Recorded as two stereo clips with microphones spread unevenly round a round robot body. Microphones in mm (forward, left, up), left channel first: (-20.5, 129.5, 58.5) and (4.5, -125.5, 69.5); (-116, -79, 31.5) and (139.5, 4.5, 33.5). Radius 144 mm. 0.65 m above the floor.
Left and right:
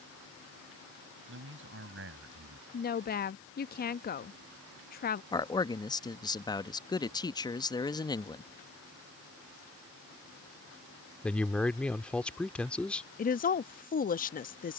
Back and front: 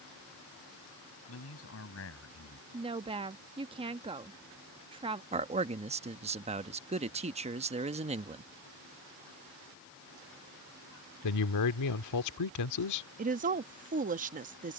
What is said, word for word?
Lilies are rare in No, Bev, you can't go. Travel. Our organist is about as good a teacher as there is in England. Then you married me on false pretenses? It is all foolishness, this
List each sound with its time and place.
1.3 s a man speaking: 125° right
2.7 s a woman speaking: 80° left
5.3 s a man speaking: 50° left
11.2 s a man speaking: straight behind
13.2 s a woman speaking: 60° left